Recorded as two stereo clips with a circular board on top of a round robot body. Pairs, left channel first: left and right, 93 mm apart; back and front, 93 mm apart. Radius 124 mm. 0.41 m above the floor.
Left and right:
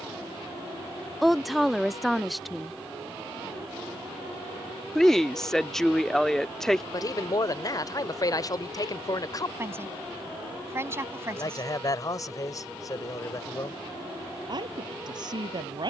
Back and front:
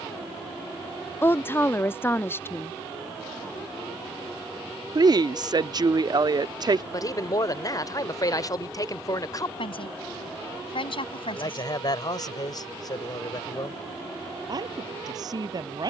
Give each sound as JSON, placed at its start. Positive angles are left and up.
{"t": 1.2, "sound": "a woman speaking", "azimuth_deg": 180}
{"t": 5.0, "sound": "a woman speaking", "azimuth_deg": 5}
{"t": 6.9, "sound": "a man speaking", "azimuth_deg": 135}
{"t": 9.6, "sound": "a woman speaking", "azimuth_deg": -155}
{"t": 11.3, "sound": "a man speaking", "azimuth_deg": 140}
{"t": 14.5, "sound": "a woman speaking", "azimuth_deg": -45}